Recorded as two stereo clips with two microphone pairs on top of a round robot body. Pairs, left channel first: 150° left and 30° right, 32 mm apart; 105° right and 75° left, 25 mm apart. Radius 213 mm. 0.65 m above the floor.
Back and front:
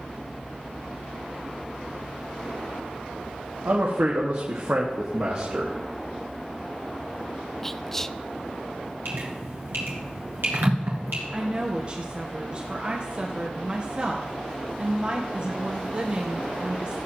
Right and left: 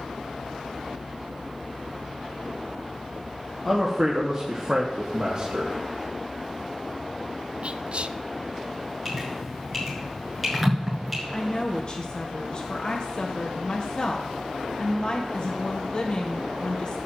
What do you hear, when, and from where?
3.6 s a man speaking: 25° right, 1.5 m; by 5.7 s 20° left, 1.8 m
7.6 s whispering: 80° left, 0.7 m
9.1 s dripping: 15° right, 1.9 m
11.3 s a woman speaking: 75° right, 1.4 m